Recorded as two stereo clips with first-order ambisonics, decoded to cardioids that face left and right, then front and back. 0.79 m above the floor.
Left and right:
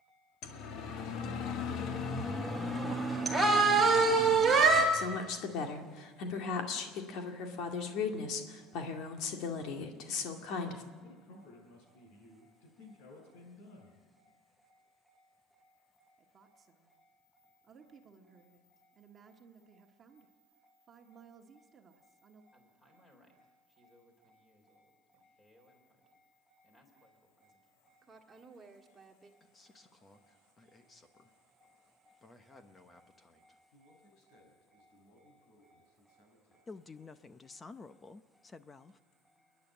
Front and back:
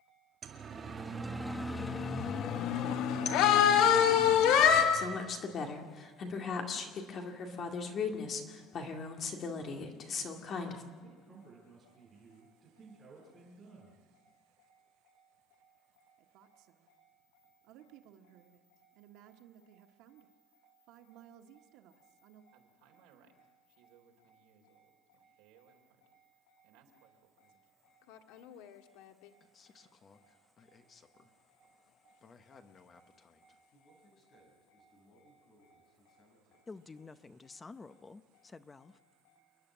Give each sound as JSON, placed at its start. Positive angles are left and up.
{"t": 0.4, "sound": "a siren", "azimuth_deg": 125, "distance_m": 2.0}
{"t": 4.9, "sound": "a woman speaking", "azimuth_deg": 60, "distance_m": 2.5}
{"t": 11.0, "sound": "a man speaking", "azimuth_deg": 105, "distance_m": 7.5}
{"t": 16.2, "sound": "a woman speaking", "azimuth_deg": -155, "distance_m": 1.4}
{"t": 22.5, "sound": "a man speaking", "azimuth_deg": 165, "distance_m": 3.5}
{"t": 28.0, "sound": "a woman speaking", "azimuth_deg": -15, "distance_m": 1.5}
{"t": 29.4, "sound": "a man speaking", "azimuth_deg": 35, "distance_m": 1.2}
{"t": 33.7, "sound": "a man speaking", "azimuth_deg": 60, "distance_m": 7.0}
{"t": 36.7, "sound": "a woman speaking", "azimuth_deg": 50, "distance_m": 0.5}